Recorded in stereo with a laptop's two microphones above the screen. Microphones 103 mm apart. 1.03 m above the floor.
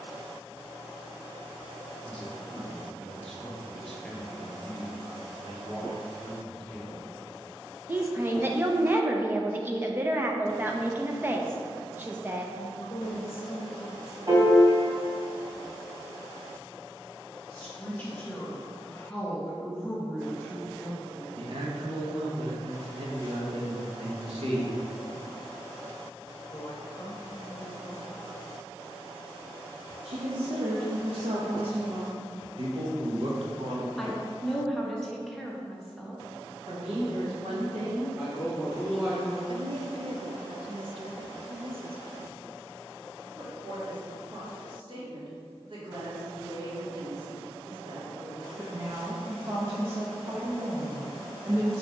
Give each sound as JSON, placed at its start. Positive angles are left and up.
{"t": 2.0, "sound": "a man speaking", "side_deg": 5, "distance_m": 0.9}
{"t": 7.9, "sound": "a woman speaking", "side_deg": -20, "distance_m": 0.6}
{"t": 12.6, "sound": "a woman speaking", "side_deg": 55, "distance_m": 0.8}
{"t": 14.3, "sound": "a piano", "side_deg": -40, "distance_m": 1.6}
{"t": 17.5, "sound": "a woman speaking", "side_deg": 10, "distance_m": 1.7}
{"t": 21.4, "sound": "a man speaking", "side_deg": -65, "distance_m": 1.4}
{"t": 26.5, "sound": "a man speaking", "side_deg": 35, "distance_m": 1.2}
{"t": 30.1, "sound": "a woman speaking", "side_deg": -65, "distance_m": 0.9}
{"t": 32.6, "sound": "a man speaking", "side_deg": -55, "distance_m": 1.1}
{"t": 34.0, "sound": "a woman speaking", "side_deg": 5, "distance_m": 1.4}
{"t": 36.7, "sound": "a woman speaking", "side_deg": -85, "distance_m": 2.0}
{"t": 38.2, "sound": "a man speaking", "side_deg": -5, "distance_m": 2.0}
{"t": 39.5, "sound": "a woman speaking", "side_deg": -60, "distance_m": 0.6}
{"t": 43.2, "sound": "a woman speaking", "side_deg": -50, "distance_m": 1.7}
{"t": 48.6, "sound": "a woman speaking", "side_deg": -25, "distance_m": 1.2}